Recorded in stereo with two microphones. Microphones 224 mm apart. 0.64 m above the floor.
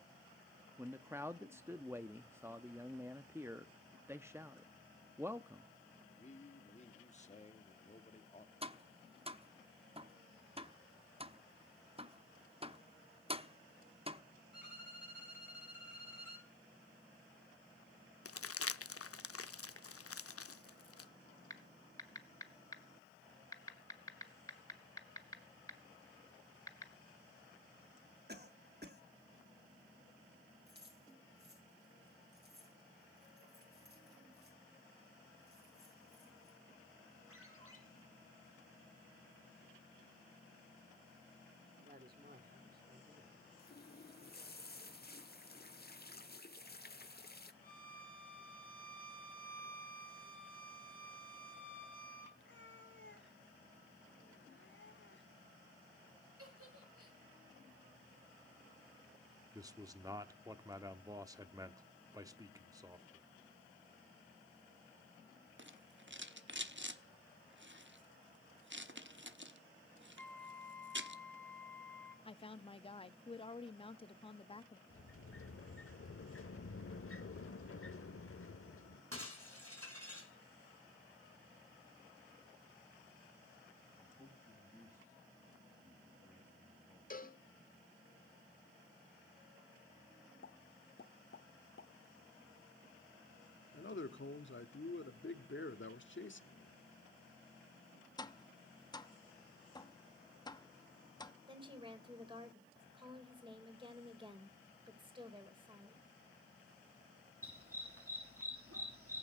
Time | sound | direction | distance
0.8 | a man speaking | 10° right (ahead or behind) | 0.6 m
6.2 | a man speaking | 30° left (ahead or behind) | 1.5 m
8.6 | tapping | 25° right (ahead or behind) | 1.0 m
14.5 | a violin | 50° right (ahead or behind) | 7 m
18.2 | crumpling | 85° left | 0.6 m
21.5 | typing on a keyboard | 15° left (ahead or behind) | 2 m
28.3 | a cough | 45° right (ahead or behind) | 1.7 m
30.7 | keys jangling | 45° right (ahead or behind) | 5 m
37.3 | a ringtone | 75° right (ahead or behind) | 6.5 m
41.8 | a woman speaking | 40° right (ahead or behind) | 1.9 m
43.6 | a running tap | 45° left (ahead or behind) | 1.3 m
47.6 | a violin | 40° right (ahead or behind) | 9 m
52.4 | a cat meowing | 55° left (ahead or behind) | 1.3 m
56.4 | a giggle | 85° right | 9 m
59.5 | a man speaking | 15° right (ahead or behind) | 1.3 m
65.6 | a rattle | 55° right (ahead or behind) | 1.1 m
70.2 | a flute | 5° left (ahead or behind) | 2.5 m
72.2 | a woman speaking | 25° left (ahead or behind) | 0.7 m
74.9 | a sliding door | 70° left (ahead or behind) | 0.7 m
79.1 | breaking glass | 80° right | 4.5 m
84.0 | a man speaking | 5° right (ahead or behind) | 4 m
87.1 | a cowbell | 40° left (ahead or behind) | 1.1 m
90.4 | a pop | 60° left (ahead or behind) | 1.1 m
93.7 | a man speaking | 60° left (ahead or behind) | 1.4 m
98.2 | tapping | 20° left (ahead or behind) | 0.8 m
101.5 | a woman speaking | 20° right (ahead or behind) | 3 m
107.4 | a dog barking | 85° right | 6.5 m